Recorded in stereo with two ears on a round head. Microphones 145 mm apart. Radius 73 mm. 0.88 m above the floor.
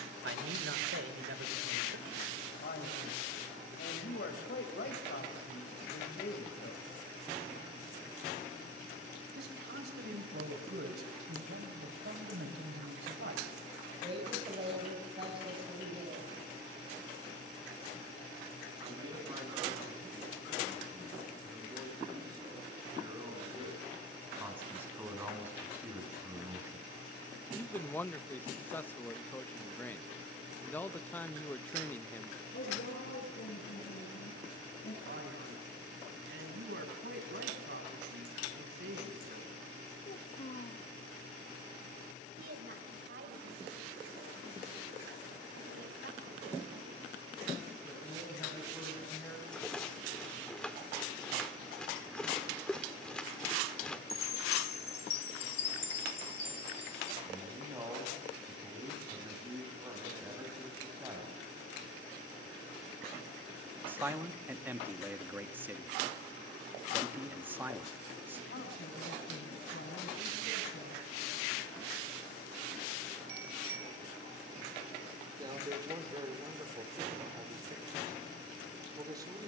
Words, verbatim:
I need not say he's ever been here. I see. And you are quite right, Prophecy. Very so. This constant inflow of goods determines the fundamental needs of life. Constance code almost appears through emotion. You've been wonderfully successful at coaching Grant, and all the time you were training him. And you are quite right, Prophecy. Xavier, so. Silent and empty lay the great city. Empty and silent. Now, there's one very wonderful thing about all these pictures. Well, this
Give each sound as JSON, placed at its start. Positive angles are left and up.
{"t": 0.2, "sound": "a man speaking", "side_deg": -80, "distance_m": 3.0}
{"t": 2.6, "sound": "a man speaking", "side_deg": 65, "distance_m": 4.0}
{"t": 9.3, "sound": "a man speaking", "side_deg": -70, "distance_m": 4.5}
{"t": 14.0, "sound": "a woman speaking", "side_deg": -35, "distance_m": 5.0}
{"t": 18.8, "sound": "a man speaking", "side_deg": -20, "distance_m": 9.5}
{"t": 24.4, "sound": "a man speaking", "side_deg": -10, "distance_m": 6.5}
{"t": 27.6, "sound": "a man speaking", "side_deg": 10, "distance_m": 0.6}
{"t": 32.5, "sound": "a woman speaking", "side_deg": 65, "distance_m": 8.0}
{"t": 35.0, "sound": "a man speaking", "side_deg": -70, "distance_m": 6.0}
{"t": 40.0, "sound": "a child speaking", "side_deg": 40, "distance_m": 0.6}
{"t": 42.4, "sound": "a woman speaking", "side_deg": -70, "distance_m": 5.5}
{"t": 47.8, "sound": "a man speaking", "side_deg": 15, "distance_m": 7.5}
{"t": 49.5, "sound": "a rattle", "side_deg": 5, "distance_m": 1.3}
{"t": 54.1, "sound": "a chime", "side_deg": 40, "distance_m": 2.5}
{"t": 57.3, "sound": "a man speaking", "side_deg": -15, "distance_m": 5.5}
{"t": 63.9, "sound": "a man speaking", "side_deg": -10, "distance_m": 1.2}
{"t": 68.5, "sound": "a woman speaking", "side_deg": 70, "distance_m": 8.0}
{"t": 73.3, "sound": "a bicycle bell", "side_deg": -80, "distance_m": 6.0}
{"t": 75.4, "sound": "a man speaking", "side_deg": -25, "distance_m": 3.0}